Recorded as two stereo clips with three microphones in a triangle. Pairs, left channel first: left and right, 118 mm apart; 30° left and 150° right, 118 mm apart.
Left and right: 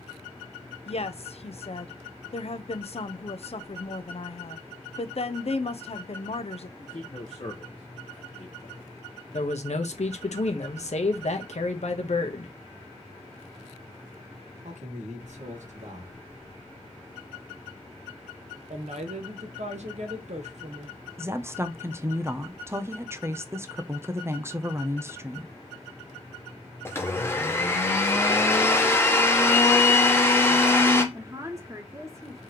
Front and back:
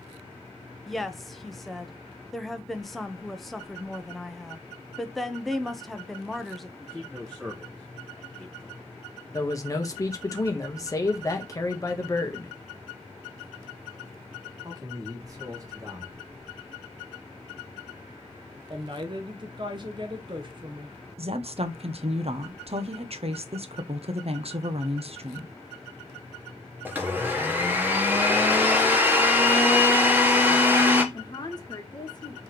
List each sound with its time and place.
0.9 s a woman speaking: 120° left, 0.5 m
6.8 s a man speaking: 130° left, 0.9 m
9.3 s a man speaking: 90° left, 0.9 m
14.6 s a man speaking: 90° right, 1.5 m
18.7 s a woman speaking: 100° right, 0.8 m
21.2 s a woman speaking: 155° right, 0.6 m
26.9 s a blender: 145° left, 0.9 m
31.1 s a woman speaking: 25° right, 1.0 m